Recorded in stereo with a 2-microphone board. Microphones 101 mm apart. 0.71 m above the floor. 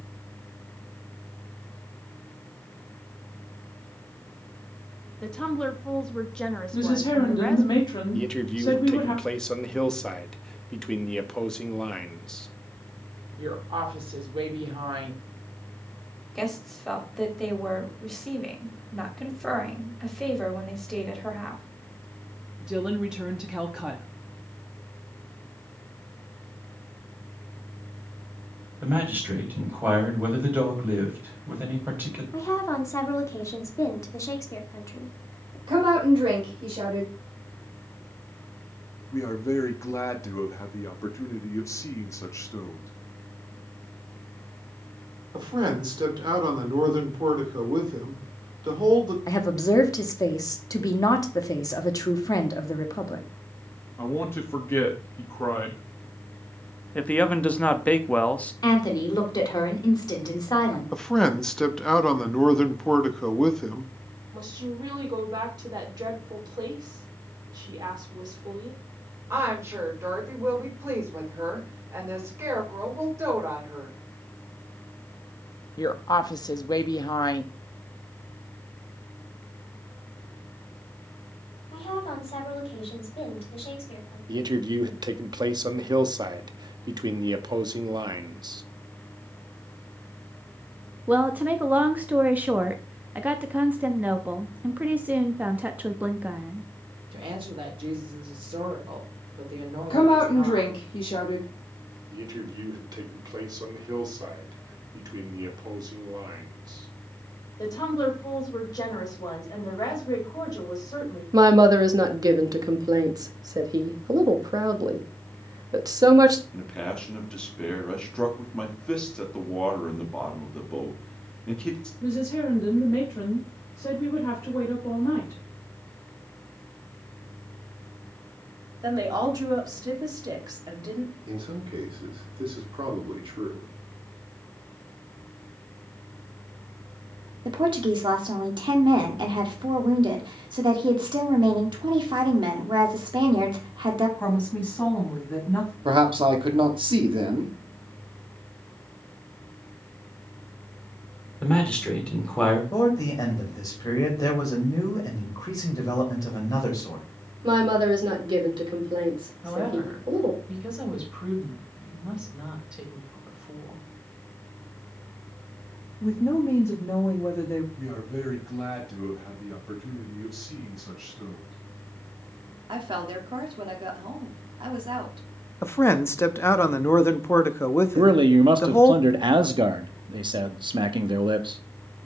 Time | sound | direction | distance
5.2 | a woman speaking | 10° left (ahead or behind) | 1.0 m
6.7 | a woman speaking | 50° left (ahead or behind) | 1.7 m
8.1 | a man speaking | 5° left (ahead or behind) | 0.8 m
13.4 | a woman speaking | 60° right (ahead or behind) | 1.6 m
16.4 | a woman speaking | 5° left (ahead or behind) | 2.0 m
22.6 | a woman speaking | 5° right (ahead or behind) | 0.8 m
28.8 | a man speaking | 20° right (ahead or behind) | 3.5 m
32.3 | a woman speaking | 30° left (ahead or behind) | 1.4 m
35.7 | a woman speaking | 60° right (ahead or behind) | 2 m
39.1 | a man speaking | 30° left (ahead or behind) | 0.9 m
45.3 | a man speaking | 45° right (ahead or behind) | 2 m
49.3 | a woman speaking | 35° left (ahead or behind) | 1.1 m
54.0 | a man speaking | 25° left (ahead or behind) | 1.2 m
57.0 | a man speaking | 15° left (ahead or behind) | 0.7 m
58.6 | a woman speaking | 40° left (ahead or behind) | 1.8 m
60.9 | a man speaking | 5° left (ahead or behind) | 0.7 m
64.3 | a woman speaking | 45° right (ahead or behind) | 2.5 m
69.3 | a woman speaking | 30° right (ahead or behind) | 3.5 m
75.8 | a woman speaking | 40° left (ahead or behind) | 0.6 m
81.7 | a woman speaking | 80° left | 4 m
84.3 | a man speaking | 45° right (ahead or behind) | 0.7 m
91.1 | a woman speaking | 15° right (ahead or behind) | 0.7 m
97.1 | a woman speaking | 60° right (ahead or behind) | 2.5 m
99.9 | a woman speaking | 60° left (ahead or behind) | 1.5 m
102.1 | a man speaking | 40° right (ahead or behind) | 2 m
107.6 | a woman speaking | 40° left (ahead or behind) | 4 m
111.3 | a woman speaking | 40° right (ahead or behind) | 1.0 m
116.5 | a man speaking | 10° left (ahead or behind) | 1.4 m
122.0 | a woman speaking | 30° left (ahead or behind) | 3 m
128.8 | a woman speaking | 40° right (ahead or behind) | 2.0 m
131.3 | a man speaking | 55° right (ahead or behind) | 2.0 m
137.4 | a woman speaking | 50° right (ahead or behind) | 1.7 m
144.2 | a woman speaking | 15° left (ahead or behind) | 4.5 m
145.8 | a man speaking | 55° right (ahead or behind) | 1.3 m
151.4 | a man speaking | 10° left (ahead or behind) | 1.8 m
152.7 | a man speaking | 35° left (ahead or behind) | 3 m
157.4 | a woman speaking | 50° right (ahead or behind) | 2.5 m
159.4 | a woman speaking | 10° right (ahead or behind) | 3 m
166.0 | a woman speaking | 25° left (ahead or behind) | 1.0 m
167.8 | a man speaking | 5° left (ahead or behind) | 4 m
172.7 | a woman speaking | 50° right (ahead or behind) | 1.5 m
175.6 | a man speaking | 25° left (ahead or behind) | 0.6 m
177.9 | a man speaking | 50° right (ahead or behind) | 0.8 m